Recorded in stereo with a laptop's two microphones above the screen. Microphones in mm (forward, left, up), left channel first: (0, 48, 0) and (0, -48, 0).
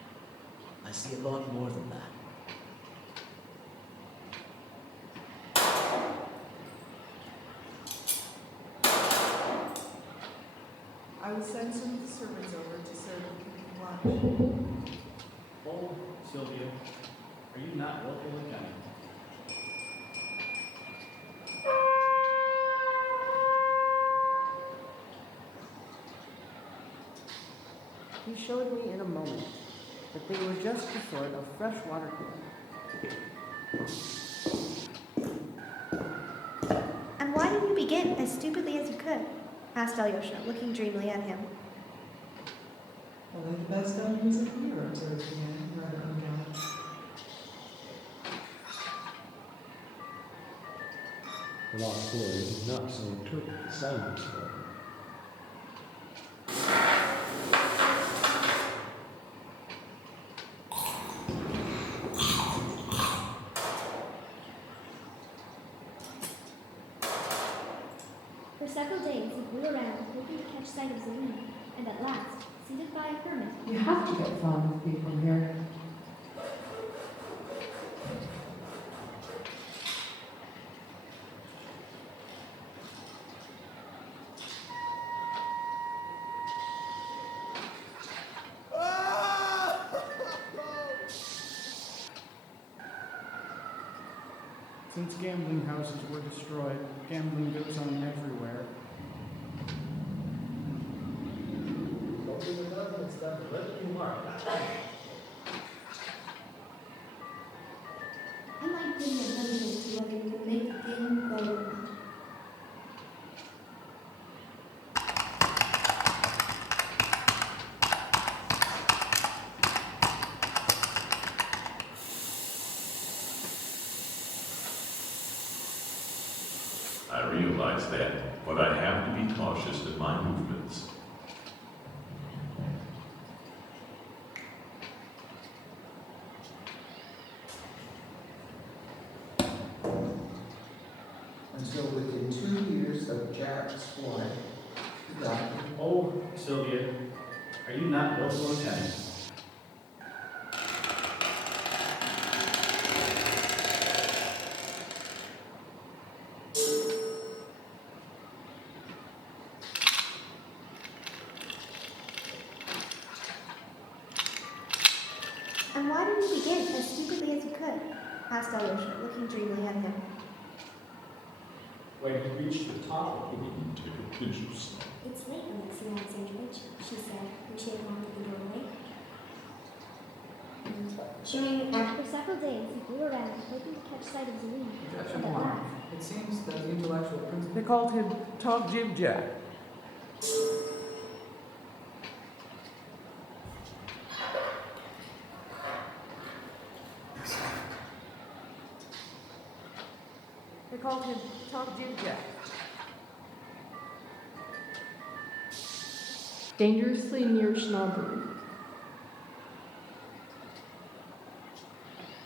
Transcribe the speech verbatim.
I see a lot more than that. I will send some of the servants over to serve the king lunch. Oh, Sylvia, are you not willfully coming? He showed me in a moment that they were just the sort of freshwater canoe. And why didn't you begin as stupidly as you could? Asked Alyosha, looking dreamily at him. Well, the best time he was a hero, observed the man, rather ungallant. The last story is not so interpreted the sound story. For several days he flew around, hoping to catch sight of Zelina, and at last, seated by a hermit... You have to get fond of people here. Since gambling houses were destroyed, gambling goes on everywhere. I might bring a hundred to whether you can make the game go or not. I realize that, but I have to be cautious in my movements. And so within two years of Jack's flight, the doctor... Oh, Sylvia, are you not built for a tank? And why didn't you begin as stupidly as you could? Asked Alyosha, looking dreamily at him. When he reached the top, he didn't take a pinch of salt. It's late, Alexei Alexandrovich, she said, when she had gone to the doorway. And after several days, he flew around, hoping to catch sight of Zelina. It seems that the intellectual prince... They called him Tom Jim Jack. They called him Tom Jim Jack. Dangerously near Schnauberg.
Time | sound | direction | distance
0.8 | a man speaking | 10° right (ahead or behind) | 0.6 m
5.5 | a gunshot | 75° left (ahead or behind) | 1.4 m
11.2 | a woman speaking | 20° right (ahead or behind) | 1.1 m
14.0 | knocking | 75° right (ahead or behind) | 0.7 m
15.7 | a man speaking | 35° left (ahead or behind) | 1.4 m
19.5 | a bell | 60° right (ahead or behind) | 4.5 m
21.6 | a trumpet | 70° left (ahead or behind) | 1.6 m
28.3 | a man speaking | 20° left (ahead or behind) | 0.5 m
32.2 | footsteps | 60° right (ahead or behind) | 3 m
37.2 | a woman speaking | centre (ahead or behind) | 1.1 m
43.3 | a woman speaking | 65° right (ahead or behind) | 1.6 m
46.5 | a clink | 80° right | 1.6 m
51.7 | a man speaking | 10° left (ahead or behind) | 0.9 m
56.5 | a crack | 60° right (ahead or behind) | 1.1 m
60.7 | chewing | 15° right (ahead or behind) | 1.8 m
63.5 | a gunshot | 30° right (ahead or behind) | 1.7 m
68.6 | a woman speaking | 80° right | 0.6 m
73.7 | a woman speaking | 35° left (ahead or behind) | 2 m
76.3 | scissors | 20° right (ahead or behind) | 1.9 m
79.5 | a rattle | 55° right (ahead or behind) | 2.5 m
84.7 | a flute | 20° right (ahead or behind) | 1.8 m
88.7 | crying | 35° left (ahead or behind) | 0.6 m
94.9 | a man speaking | 20° left (ahead or behind) | 0.8 m
98.9 | a whoosh | 25° right (ahead or behind) | 2 m
102.3 | a man speaking | 65° left (ahead or behind) | 3.5 m
104.2 | a sneeze | 5° left (ahead or behind) | 1.3 m
108.6 | a woman speaking | 30° left (ahead or behind) | 2.0 m
115.0 | typing on a keyboard | 30° left (ahead or behind) | 0.5 m
121.9 | a running tap | 75° right (ahead or behind) | 1.4 m
127.1 | a man speaking | 5° right (ahead or behind) | 3.5 m
131.8 | knocking | 20° right (ahead or behind) | 1.7 m
134.3 | a finger snap | 40° right (ahead or behind) | 0.9 m
137.5 | tapping | 40° right (ahead or behind) | 4 m
139.4 | a thud | 65° left (ahead or behind) | 0.7 m
141.5 | a woman speaking | 55° left (ahead or behind) | 2.5 m
145.8 | a man speaking | centre (ahead or behind) | 3.5 m
150.5 | a squeak | 55° left (ahead or behind) | 0.7 m
156.5 | a chime | 50° right (ahead or behind) | 3 m
159.8 | a rattle | 10° right (ahead or behind) | 0.6 m
165.7 | a woman speaking | 40° left (ahead or behind) | 0.9 m
172.0 | a man speaking | 75° right (ahead or behind) | 4 m
173.3 | a man speaking | 85° left | 1.4 m
175.0 | a woman speaking | 65° left (ahead or behind) | 1.4 m
180.7 | chewing | 50° left (ahead or behind) | 0.7 m
182.0 | a woman speaking | 50° right (ahead or behind) | 0.5 m
184.8 | a man speaking | centre (ahead or behind) | 2.5 m
187.6 | a woman speaking | 25° left (ahead or behind) | 0.6 m
190.2 | a chime | 45° right (ahead or behind) | 2.5 m
193.4 | a squeak | 55° right (ahead or behind) | 1.7 m
197.2 | whispering | 5° right (ahead or behind) | 1.4 m
200.7 | a woman speaking | 25° left (ahead or behind) | 0.6 m
206.6 | a woman speaking | 15° right (ahead or behind) | 0.7 m